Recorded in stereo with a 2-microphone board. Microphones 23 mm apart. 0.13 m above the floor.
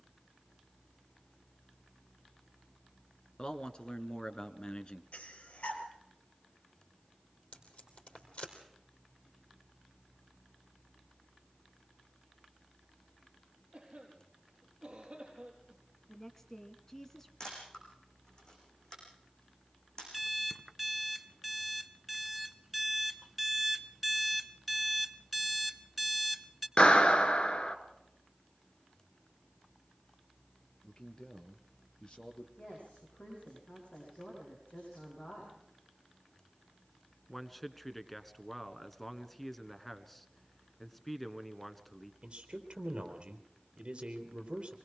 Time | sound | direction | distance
3.4 | a man speaking | 40° left (ahead or behind) | 1.5 m
5.1 | breathing | 60° left (ahead or behind) | 2.5 m
7.5 | tape being pulled | 55° left (ahead or behind) | 4 m
13.7 | a cough | 30° right (ahead or behind) | 4 m
16.1 | a woman speaking | 20° left (ahead or behind) | 1.2 m
17.4 | a camera shutter | 30° left (ahead or behind) | 8.5 m
20.1 | an alarm clock | 5° right (ahead or behind) | 0.8 m
26.8 | a clap | 45° left (ahead or behind) | 1.7 m
30.8 | a man speaking | 35° left (ahead or behind) | 3 m
32.6 | a woman speaking | 60° left (ahead or behind) | 8.5 m
37.3 | a man speaking | 5° left (ahead or behind) | 1.3 m
42.2 | a man speaking | 45° right (ahead or behind) | 3.5 m